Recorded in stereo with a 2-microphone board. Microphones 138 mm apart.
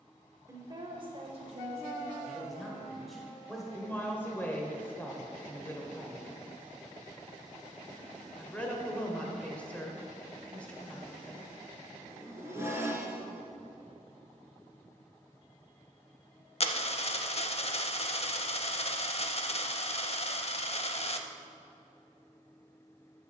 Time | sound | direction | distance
0.5 | a woman speaking | 20° right (ahead or behind) | 0.9 m
2.3 | a man speaking | centre (ahead or behind) | 1.6 m
3.7 | a woman speaking | 15° left (ahead or behind) | 1.3 m
8.4 | a woman speaking | 10° left (ahead or behind) | 1.2 m
11.9 | a zipper | 20° right (ahead or behind) | 1.2 m
16.6 | a dropped coin | 45° left (ahead or behind) | 0.5 m